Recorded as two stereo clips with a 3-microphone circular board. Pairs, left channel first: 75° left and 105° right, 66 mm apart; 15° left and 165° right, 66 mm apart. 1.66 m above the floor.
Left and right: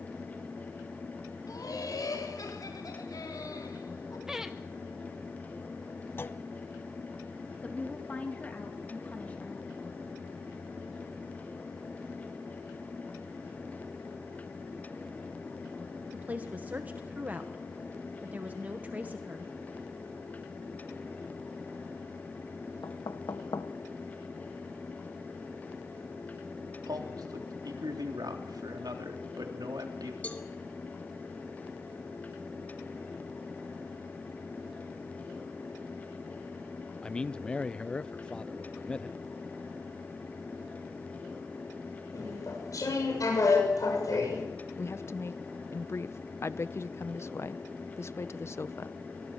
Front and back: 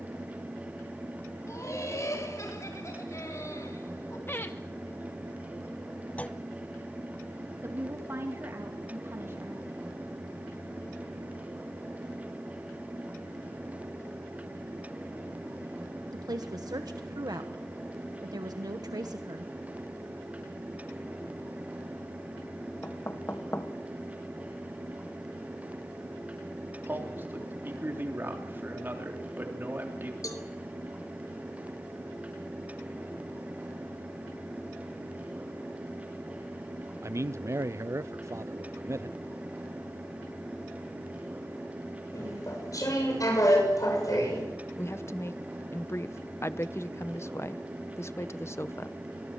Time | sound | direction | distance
1.5 | laughter | 50° left | 4.5 m
4.3 | laughter | 25° right | 0.8 m
6.2 | a clunk | 65° left | 0.7 m
7.6 | a woman speaking | 145° left | 2.5 m
16.1 | a woman speaking | 170° right | 1.2 m
22.8 | knocking | 65° left | 1.3 m
26.9 | a man speaking | 110° right | 3.5 m
30.2 | a cowbell | 10° left | 2.5 m
37.0 | a man speaking | 150° left | 0.6 m
42.1 | chewing | 45° left | 6.5 m
44.8 | a woman speaking | 45° left | 0.7 m